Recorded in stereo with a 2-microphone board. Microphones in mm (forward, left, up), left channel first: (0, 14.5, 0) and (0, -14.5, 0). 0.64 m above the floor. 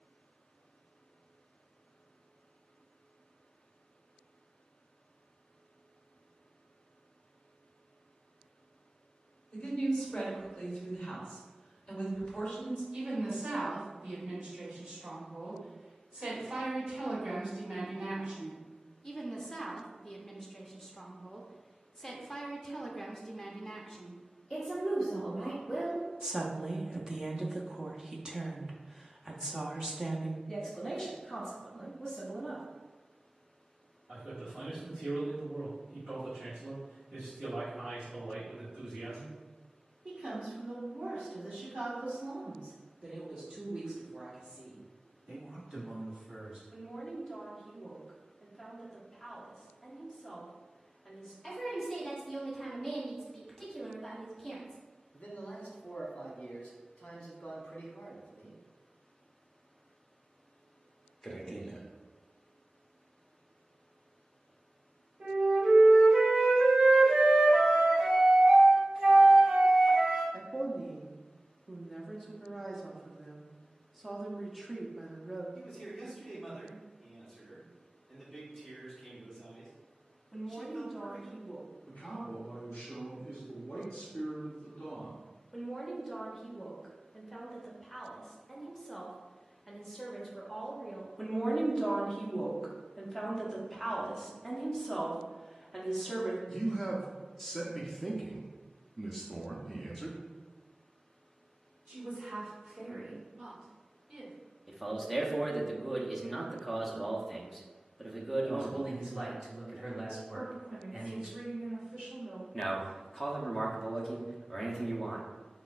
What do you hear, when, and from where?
9.5 s a woman speaking: 35° left (ahead or behind), 1.8 m
12.9 s a woman speaking: 45° right (ahead or behind), 1.6 m
19.0 s a woman speaking: 20° left (ahead or behind), 0.5 m
24.5 s a woman speaking: 5° right (ahead or behind), 1.7 m
26.2 s a woman speaking: 25° right (ahead or behind), 0.5 m
30.5 s a woman speaking: 20° left (ahead or behind), 1.1 m
34.1 s a man speaking: 25° right (ahead or behind), 1.1 m
40.0 s a woman speaking: 60° right (ahead or behind), 1.6 m
43.0 s a woman speaking: 35° right (ahead or behind), 1.1 m
45.3 s a man speaking: 35° right (ahead or behind), 1.4 m
46.7 s a woman speaking: 20° left (ahead or behind), 1.1 m
51.4 s a woman speaking: 20° left (ahead or behind), 1.0 m
55.1 s a man speaking: 55° left (ahead or behind), 0.9 m
61.2 s a man speaking: 25° left (ahead or behind), 0.7 m
65.2 s a flute: 35° right (ahead or behind), 1.6 m
70.3 s a woman speaking: centre (ahead or behind), 0.7 m
75.5 s a man speaking: 15° left (ahead or behind), 1.3 m
80.3 s a woman speaking: 5° right (ahead or behind), 0.8 m
81.8 s a man speaking: 55° left (ahead or behind), 1.5 m
85.5 s a woman speaking: 15° left (ahead or behind), 0.7 m
91.2 s a woman speaking: 15° left (ahead or behind), 0.9 m
96.5 s a man speaking: 15° left (ahead or behind), 0.5 m
101.9 s a woman speaking: 50° right (ahead or behind), 1.8 m
103.4 s a woman speaking: 30° right (ahead or behind), 0.9 m
104.7 s a man speaking: 5° right (ahead or behind), 0.7 m
108.5 s a man speaking: 30° right (ahead or behind), 1.1 m
110.3 s a woman speaking: 60° right (ahead or behind), 2.0 m
112.5 s a man speaking: 20° left (ahead or behind), 0.7 m